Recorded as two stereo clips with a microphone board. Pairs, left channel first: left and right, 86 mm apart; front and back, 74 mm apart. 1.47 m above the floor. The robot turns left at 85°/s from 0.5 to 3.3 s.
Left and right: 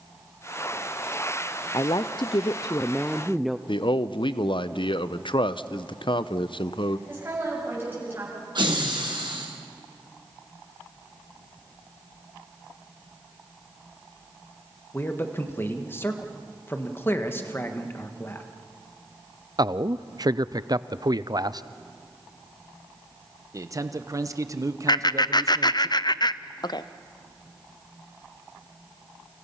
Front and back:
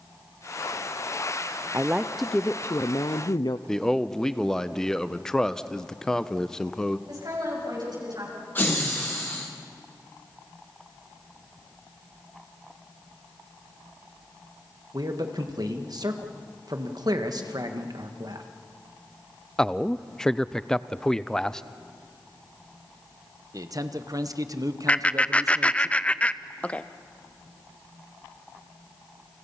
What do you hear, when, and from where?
1.7 s a woman speaking: 130° left, 0.5 m; by 3.6 s 5° right, 0.5 m
3.7 s a man speaking: 80° left, 0.6 m
7.1 s a woman speaking: 155° right, 7.5 m
8.6 s laughter: 60° right, 1.2 m
14.9 s a man speaking: 155° left, 1.6 m
19.6 s a man speaking: 80° right, 0.5 m
23.5 s a man speaking: 140° right, 1.0 m
24.9 s laughter: 70° left, 0.6 m